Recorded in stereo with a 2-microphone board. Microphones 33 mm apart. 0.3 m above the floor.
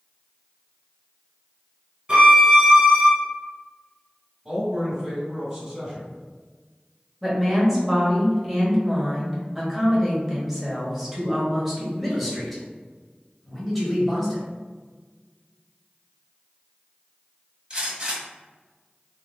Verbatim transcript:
All were in favor of secession. But man's body and mind accommodate themselves to almost Middle Street. When did you leave Boston?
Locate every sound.
2.1 s a violin: 30° right (ahead or behind), 0.9 m
4.5 s a man speaking: 15° right (ahead or behind), 1.9 m
7.2 s a woman speaking: 5° right (ahead or behind), 1.1 m
12.0 s a man speaking: 5° left (ahead or behind), 1.2 m
17.7 s a gunshot: 25° right (ahead or behind), 1.4 m